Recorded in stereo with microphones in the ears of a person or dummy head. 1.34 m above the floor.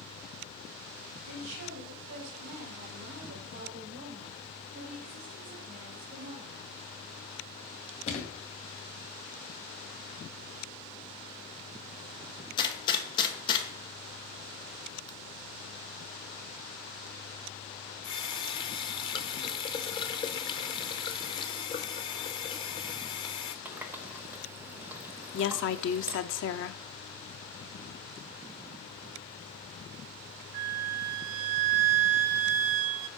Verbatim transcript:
And surely the first man had arrived while they know, and the existence of man is the law. Yes, I do, said Sarah.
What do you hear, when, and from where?
1.2 s a woman speaking: 70° right (ahead or behind), 3.5 m; by 6.7 s 45° right (ahead or behind), 5.5 m
8.1 s a thud: 35° left (ahead or behind), 1.9 m
12.6 s a gunshot: 25° left (ahead or behind), 1.3 m
18.0 s a running tap: 30° left (ahead or behind), 0.5 m
23.6 s a running tap: 15° right (ahead or behind), 0.7 m
25.3 s a woman speaking: 65° left (ahead or behind), 0.7 m
30.5 s a flute: 80° right, 0.7 m